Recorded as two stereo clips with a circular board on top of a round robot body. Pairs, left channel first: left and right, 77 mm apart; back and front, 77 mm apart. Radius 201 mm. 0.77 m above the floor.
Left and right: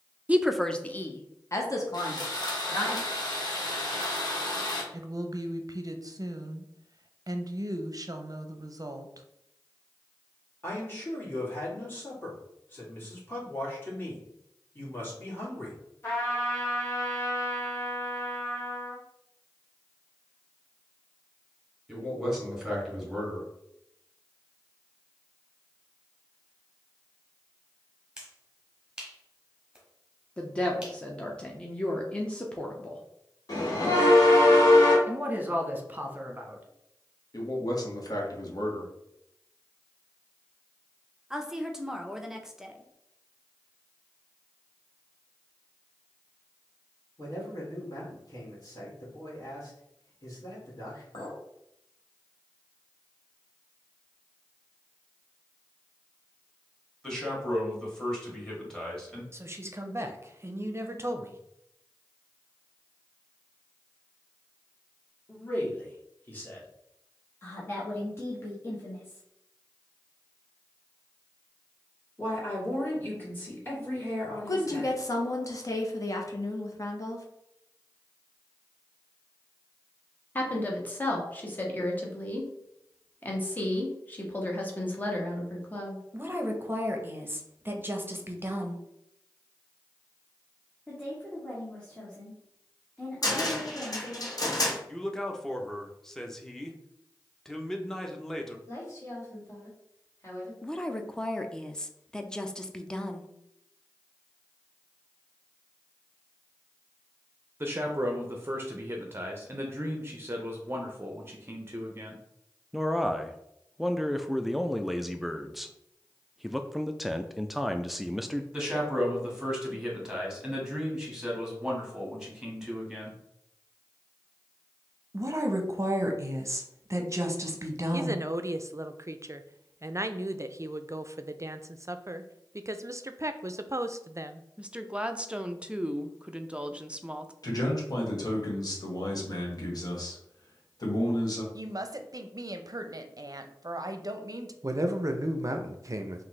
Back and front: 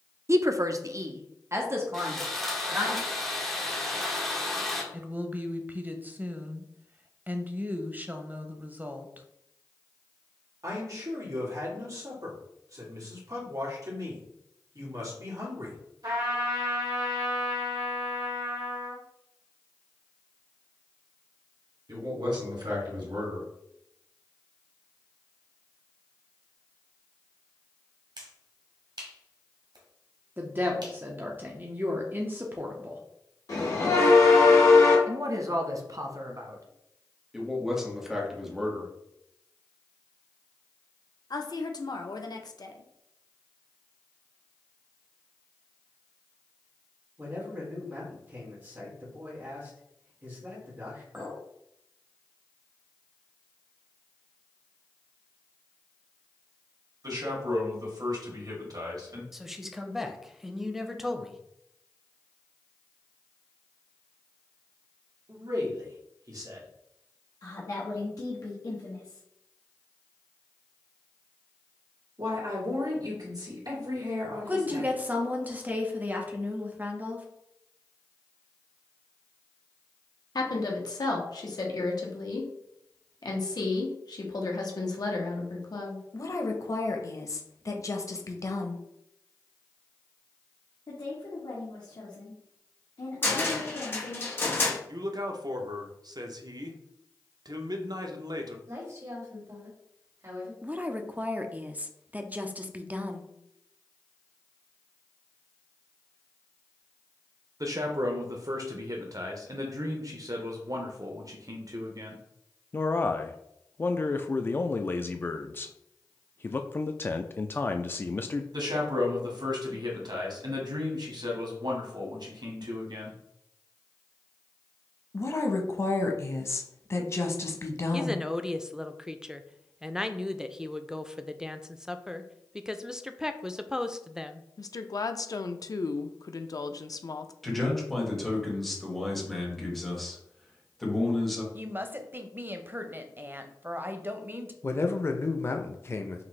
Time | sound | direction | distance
0.3 | a woman speaking | 25° right | 0.6 m
1.9 | sawing | 95° left | 1.5 m
4.9 | a woman speaking | 60° right | 0.7 m
10.6 | a man speaking | 30° left | 2 m
16.0 | a trumpet | 35° left | 1.2 m
21.9 | a man speaking | straight ahead | 2.5 m
28.2 | a finger snap | 10° right | 1.3 m
30.4 | a woman speaking | 30° left | 0.9 m
33.5 | a bell | 135° left | 1.2 m
35.1 | a man speaking | 25° right | 1.1 m
37.3 | a man speaking | 85° left | 1.4 m
41.3 | a woman speaking | 175° right | 0.8 m
47.2 | a man speaking | 50° left | 1.9 m
51.1 | a clink | 70° left | 1.6 m
57.0 | a man speaking | 5° left | 2 m
59.3 | a man speaking | 85° right | 0.8 m
65.3 | a man speaking | 25° left | 1.6 m
67.4 | a woman speaking | 145° left | 1.4 m
72.2 | a woman speaking | 30° left | 2.5 m
74.5 | a woman speaking | 60° left | 1.2 m
80.3 | a woman speaking | 155° left | 1.3 m
86.1 | a woman speaking | 145° right | 0.9 m
90.9 | a woman speaking | 170° left | 1.2 m
93.2 | a cupboard door | 120° left | 1.2 m
94.9 | a man speaking | 5° left | 0.8 m
98.7 | a woman speaking | 45° left | 2.5 m
100.6 | a woman speaking | 25° left | 0.7 m
107.6 | a man speaking | 35° right | 0.6 m
112.7 | a man speaking | 175° right | 0.5 m
118.5 | a man speaking | 10° right | 1.5 m
125.1 | a woman speaking | 135° right | 0.9 m
127.9 | a woman speaking | 80° right | 0.6 m
134.6 | a woman speaking | 160° right | 0.5 m
137.4 | a man speaking | 95° left | 1.8 m
141.5 | a woman speaking | 60° right | 0.6 m
144.6 | a man speaking | 130° right | 0.6 m